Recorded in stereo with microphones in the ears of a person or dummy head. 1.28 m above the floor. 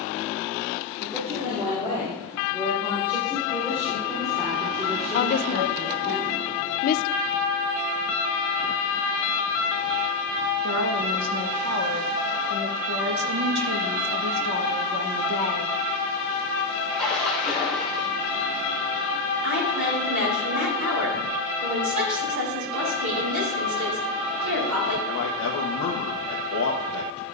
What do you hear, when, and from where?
1.0 s a woman speaking: 40° right (ahead or behind), 3 m; by 6.1 s 10° left (ahead or behind), 5 m
5.1 s a woman speaking: 45° left (ahead or behind), 0.5 m
10.6 s a woman speaking: 65° right (ahead or behind), 1.4 m
16.9 s a splash: centre (ahead or behind), 1.9 m
19.4 s a woman speaking: 70° right (ahead or behind), 4.5 m
25.1 s a man speaking: 70° left (ahead or behind), 1.3 m